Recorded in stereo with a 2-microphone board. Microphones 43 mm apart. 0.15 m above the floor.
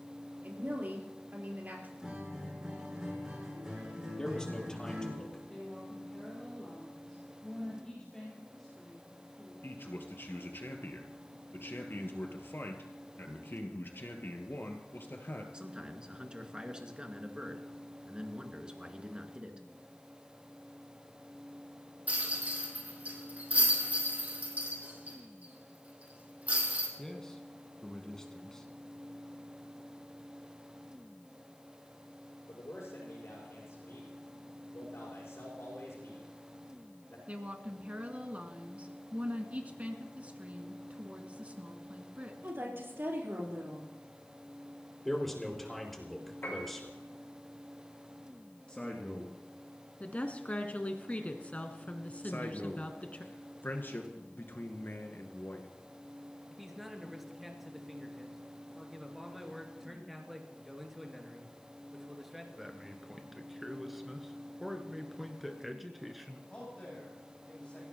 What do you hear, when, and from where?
0.4 s a woman speaking: 45° right (ahead or behind), 4 m
2.0 s a guitar: 20° right (ahead or behind), 5 m
4.2 s a man speaking: 20° left (ahead or behind), 3.5 m
5.5 s a woman speaking: 10° left (ahead or behind), 4.5 m
9.6 s a man speaking: 60° left (ahead or behind), 2.5 m
15.5 s a man speaking: 20° right (ahead or behind), 2 m
22.1 s a rattle: 35° right (ahead or behind), 4 m
27.0 s a man speaking: 10° left (ahead or behind), 1.5 m
32.5 s a man speaking: 70° left (ahead or behind), 7 m
37.3 s a woman speaking: 35° right (ahead or behind), 1.9 m
42.4 s a woman speaking: 55° right (ahead or behind), 4 m
45.0 s a man speaking: 5° left (ahead or behind), 3.5 m
46.4 s a piano: 50° left (ahead or behind), 4.5 m
48.7 s a man speaking: 25° left (ahead or behind), 2.5 m
50.0 s a woman speaking: 35° left (ahead or behind), 1.2 m
52.2 s a man speaking: 50° left (ahead or behind), 2.0 m
56.5 s a man speaking: centre (ahead or behind), 2.5 m
62.5 s a man speaking: 5° right (ahead or behind), 1.5 m
66.5 s a man speaking: 25° left (ahead or behind), 9 m